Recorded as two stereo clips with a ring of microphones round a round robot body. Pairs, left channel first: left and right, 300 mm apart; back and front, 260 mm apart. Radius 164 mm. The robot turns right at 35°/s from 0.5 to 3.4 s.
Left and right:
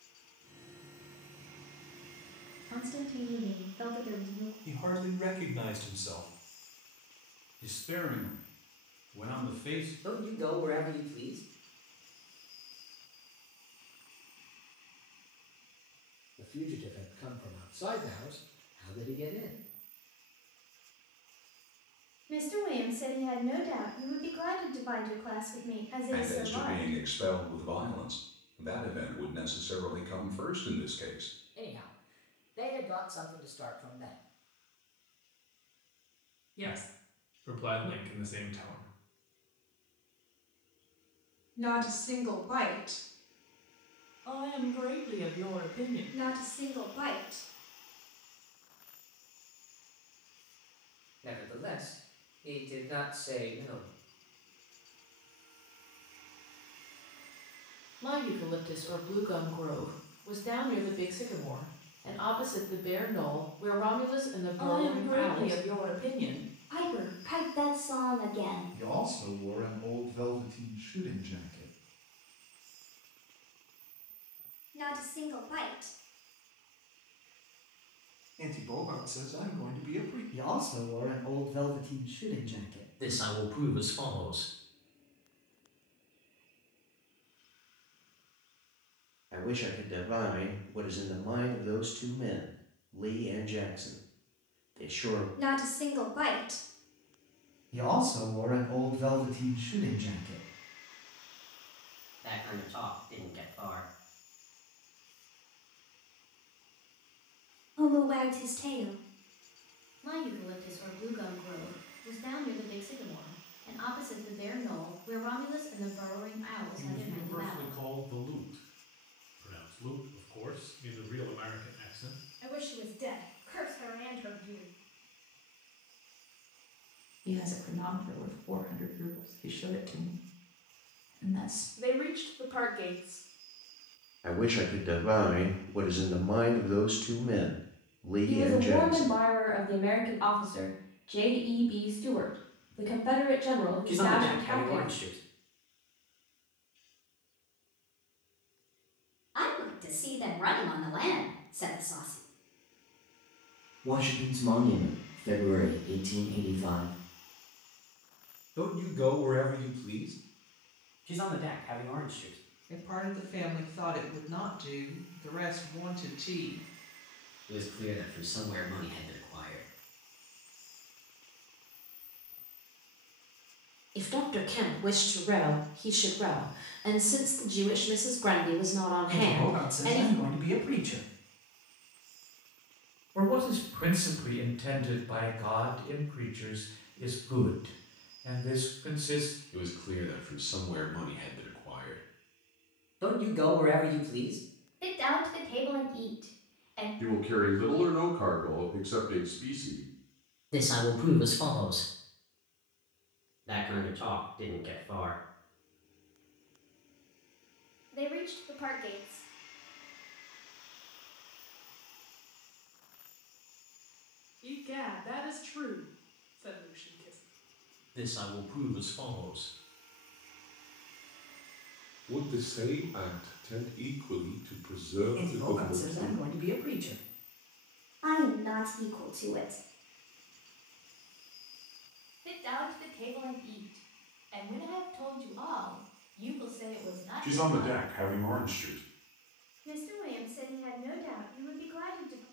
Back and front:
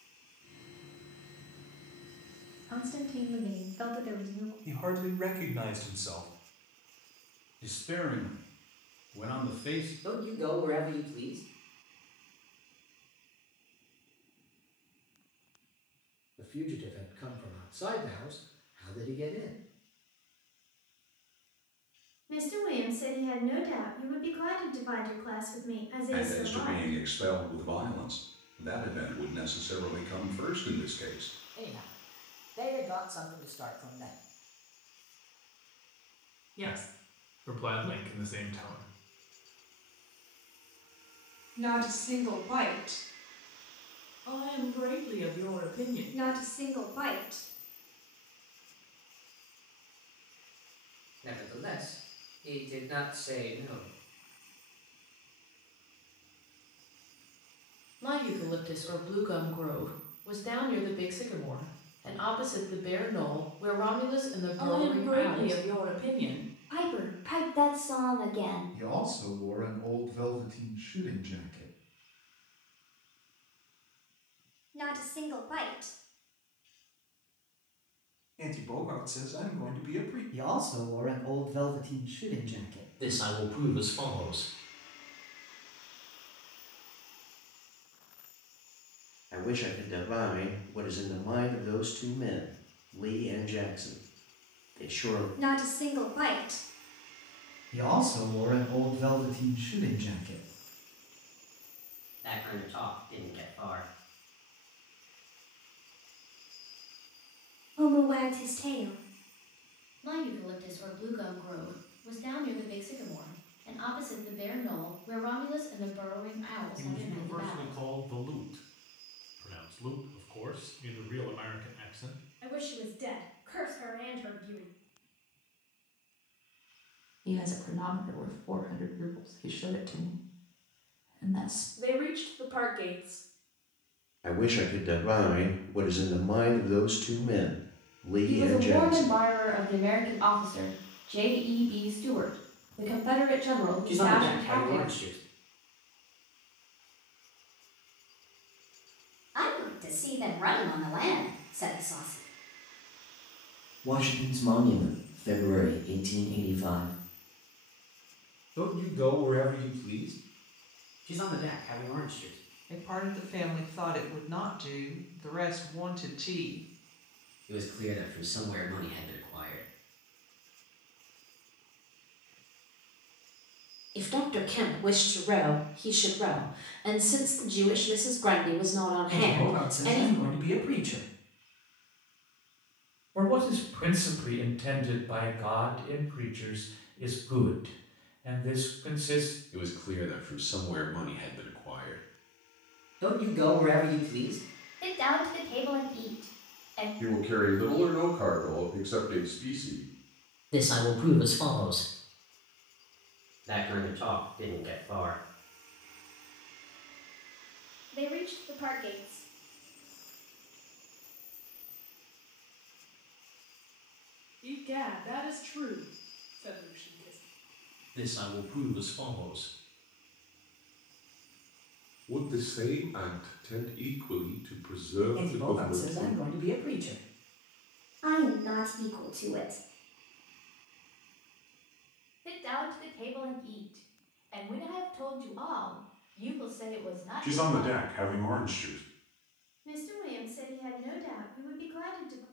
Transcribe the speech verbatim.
Constantine Levine felt that there was no... He hardly recognized himself. Despairingly, went on the face... Don't you go wherever you please? The fugitive had come from outside the house. How did he get in? Mister Williams said he had no doubt you would be glad to find your class with me, as it is so hard. And as to being expelled with violence, that event would necessarily come first in this case. Anyhow, they had got something to start from then. Yes, replied Link in the same tone. Not a single bite. I am greatly of your opinion. Not a single bite. Nevertheless, he did not say no. My eucalyptus or blue gum grove was down near the big sycamore, and opposite the bare knoll where Romulus and the burrowing owls... I am greatly of your opinion. Piper, pipe that song again. He also wore an old velveteen shooting jacket. Not a single bite. Auntie Bogart says I'm going to be a priest. He also wore an old velveteen shooting jacket. This I will prove as follows. I wish I could divine what is in the mind of those two men, Lee and Jackson. They sure... Not a single bite. He also wore an old velveteen shooting jacket. That kind of talk didn't get far. Homo wagged his tail. My eucalyptus or blue gum grove was down near the big sycamore, and opposite the bare knoll where Romulus and the burrowing owls had been at the battle. Universally called the Loot. Pronounced Loot, of course, in a real American accent. I wish she was dead. Curse her and her beauty. He has a chronometer worth four hundred rubles. He showed it to me. And that's... They reached the park gates. I wish I could divine what is in the mind of those two men, Lee and Jackson. He was a warm admirer of the American officer, J E B Stuart, the Confederate general who fashioned tactics. I'd like to see them running on the land, said the saucy. Washington's Monument, February eighteen eighty-five. Don't you go wherever you please? She's on the deck having orange juice. A part of the family thought it would not do. The rest wanted tea. It was clear that from somewhere money had been acquired. If Doctor Kemp wished to row, he should row. And since the Jewish Missus Grundy was not on hand... Bogart says I'm going to be a preacher. For what is principally intended by God in preachers is good. And this consists... It was clear that from somewhere money had been acquired. Don't you go wherever you please? Sit down to the table and eat. And you will carry little or no cargo except a specie. This I will prove as follows. That kind of talk didn't get far. They reached the park gates. Egad, that is true, said Lucian kissing. This I will prove as follows. Would the same act tend equally to preserve and the government? Says I'm going to be a preacher. I am not equal to it. Sit down to the table and eat. And when I have told you all, you will say it was not... She's on the deck having orange juice. Mister Williams said he had no doubt you would be glad to...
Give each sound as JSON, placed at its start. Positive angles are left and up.
{"t": 2.7, "sound": "a woman speaking", "azimuth_deg": -110, "distance_m": 0.9}
{"t": 4.7, "sound": "a man speaking", "azimuth_deg": 65, "distance_m": 0.9}
{"t": 7.6, "sound": "a man speaking", "azimuth_deg": 135, "distance_m": 1.0}
{"t": 10.0, "sound": "a man speaking", "azimuth_deg": -35, "distance_m": 0.9}
{"t": 16.4, "sound": "a man speaking", "azimuth_deg": 85, "distance_m": 1.6}
{"t": 22.3, "sound": "a woman speaking", "azimuth_deg": 175, "distance_m": 1.5}
{"t": 26.1, "sound": "a man speaking", "azimuth_deg": -15, "distance_m": 1.3}
{"t": 31.6, "sound": "a man speaking", "azimuth_deg": 75, "distance_m": 0.9}
{"t": 36.6, "sound": "a woman speaking", "azimuth_deg": 100, "distance_m": 1.0}
{"t": 41.6, "sound": "a woman speaking", "azimuth_deg": 25, "distance_m": 1.3}
{"t": 44.2, "sound": "a woman speaking", "azimuth_deg": 170, "distance_m": 1.6}
{"t": 46.1, "sound": "a woman speaking", "azimuth_deg": 100, "distance_m": 1.2}
{"t": 51.2, "sound": "a man speaking", "azimuth_deg": -15, "distance_m": 1.6}
{"t": 58.0, "sound": "a woman speaking", "azimuth_deg": 130, "distance_m": 1.1}
{"t": 64.6, "sound": "a woman speaking", "azimuth_deg": 45, "distance_m": 0.9}
{"t": 66.7, "sound": "a woman speaking", "azimuth_deg": 150, "distance_m": 1.0}
{"t": 68.7, "sound": "a man speaking", "azimuth_deg": -40, "distance_m": 1.4}
{"t": 74.7, "sound": "a woman speaking", "azimuth_deg": 100, "distance_m": 1.0}
{"t": 78.4, "sound": "a man speaking", "azimuth_deg": -140, "distance_m": 1.0}
{"t": 80.3, "sound": "a man speaking", "azimuth_deg": 30, "distance_m": 1.0}
{"t": 83.0, "sound": "a man speaking", "azimuth_deg": -30, "distance_m": 1.2}
{"t": 89.3, "sound": "a man speaking", "azimuth_deg": -145, "distance_m": 1.0}
{"t": 95.4, "sound": "a woman speaking", "azimuth_deg": 180, "distance_m": 1.1}
{"t": 97.7, "sound": "a man speaking", "azimuth_deg": -15, "distance_m": 1.7}
{"t": 102.2, "sound": "a man speaking", "azimuth_deg": -165, "distance_m": 1.6}
{"t": 107.8, "sound": "a woman speaking", "azimuth_deg": 0, "distance_m": 1.5}
{"t": 110.0, "sound": "a woman speaking", "azimuth_deg": 165, "distance_m": 1.7}
{"t": 116.8, "sound": "a man speaking", "azimuth_deg": 95, "distance_m": 1.0}
{"t": 122.4, "sound": "a woman speaking", "azimuth_deg": -30, "distance_m": 1.7}
{"t": 127.2, "sound": "a woman speaking", "azimuth_deg": 120, "distance_m": 1.0}
{"t": 131.8, "sound": "a woman speaking", "azimuth_deg": -40, "distance_m": 1.0}
{"t": 134.2, "sound": "a man speaking", "azimuth_deg": -170, "distance_m": 0.8}
{"t": 138.3, "sound": "a woman speaking", "azimuth_deg": 25, "distance_m": 1.1}
{"t": 143.9, "sound": "a man speaking", "azimuth_deg": -15, "distance_m": 0.9}
{"t": 149.3, "sound": "a woman speaking", "azimuth_deg": 55, "distance_m": 1.2}
{"t": 153.8, "sound": "a man speaking", "azimuth_deg": 150, "distance_m": 1.5}
{"t": 158.6, "sound": "a man speaking", "azimuth_deg": 135, "distance_m": 1.3}
{"t": 161.1, "sound": "a man speaking", "azimuth_deg": 170, "distance_m": 1.8}
{"t": 162.7, "sound": "a woman speaking", "azimuth_deg": 95, "distance_m": 1.0}
{"t": 167.5, "sound": "a man speaking", "azimuth_deg": 0, "distance_m": 2.0}
{"t": 173.9, "sound": "a woman speaking", "azimuth_deg": -30, "distance_m": 0.9}
{"t": 179.1, "sound": "a man speaking", "azimuth_deg": 170, "distance_m": 2.0}
{"t": 183.2, "sound": "a man speaking", "azimuth_deg": -30, "distance_m": 1.5}
{"t": 189.5, "sound": "a man speaking", "azimuth_deg": 150, "distance_m": 0.9}
{"t": 193.0, "sound": "a man speaking", "azimuth_deg": 10, "distance_m": 1.3}
{"t": 194.8, "sound": "a woman speaking", "azimuth_deg": 175, "distance_m": 1.9}
{"t": 197.0, "sound": "a man speaking", "azimuth_deg": -75, "distance_m": 1.4}
{"t": 200.5, "sound": "a man speaking", "azimuth_deg": 145, "distance_m": 1.0}
{"t": 203.5, "sound": "a man speaking", "azimuth_deg": -45, "distance_m": 1.1}
{"t": 207.9, "sound": "a woman speaking", "azimuth_deg": 25, "distance_m": 1.0}
{"t": 214.4, "sound": "a woman speaking", "azimuth_deg": 0, "distance_m": 1.2}
{"t": 217.9, "sound": "a man speaking", "azimuth_deg": -10, "distance_m": 1.2}
{"t": 222.1, "sound": "a man speaking", "azimuth_deg": -145, "distance_m": 0.8}
{"t": 225.1, "sound": "a man speaking", "azimuth_deg": -65, "distance_m": 1.6}
{"t": 228.0, "sound": "a woman speaking", "azimuth_deg": -35, "distance_m": 2.0}
{"t": 232.2, "sound": "a woman speaking", "azimuth_deg": -100, "distance_m": 1.3}
{"t": 237.2, "sound": "a man speaking", "azimuth_deg": -95, "distance_m": 1.0}
{"t": 239.7, "sound": "a woman speaking", "azimuth_deg": -170, "distance_m": 1.7}